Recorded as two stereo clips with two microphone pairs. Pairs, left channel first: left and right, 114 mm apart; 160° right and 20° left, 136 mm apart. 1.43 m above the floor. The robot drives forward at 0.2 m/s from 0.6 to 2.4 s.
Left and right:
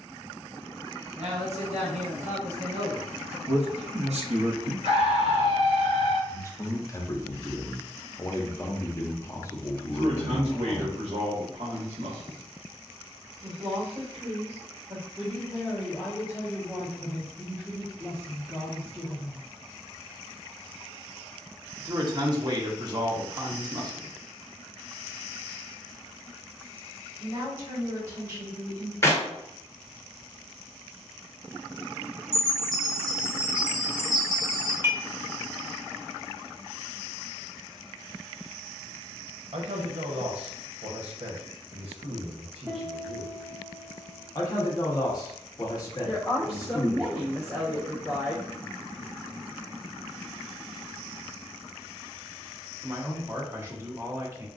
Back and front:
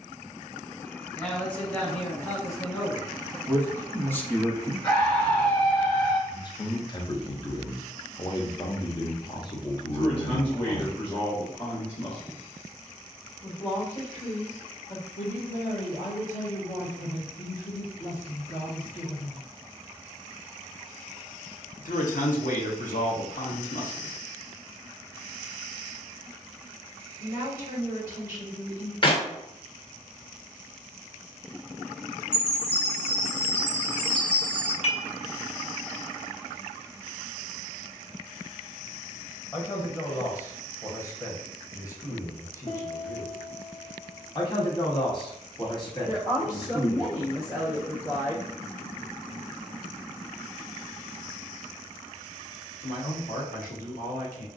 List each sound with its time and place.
1.2 s a man speaking: 75° right, 1.1 m; by 3.4 s 90° right, 1.1 m
3.5 s a man speaking: 85° right, 0.8 m
4.8 s a scream: 100° right, 2.0 m
6.3 s a man speaking: 150° left, 0.6 m
9.9 s a man speaking: 115° right, 1.0 m
13.4 s a woman speaking: 125° right, 1.4 m
15.2 s a woman speaking: 165° right, 0.9 m
21.8 s a man speaking: 145° right, 0.7 m
27.2 s a woman speaking: 155° right, 1.9 m
29.0 s a clap: 155° left, 0.8 m
32.3 s a chime: 125° right, 1.2 m
34.8 s dishes clattering: 150° right, 0.7 m
39.5 s a man speaking: 95° right, 0.7 m
42.7 s a piano: 155° right, 1.0 m
44.4 s a man speaking: 145° left, 1.2 m
46.1 s a woman speaking: 160° right, 1.3 m
52.8 s a man speaking: 160° right, 1.0 m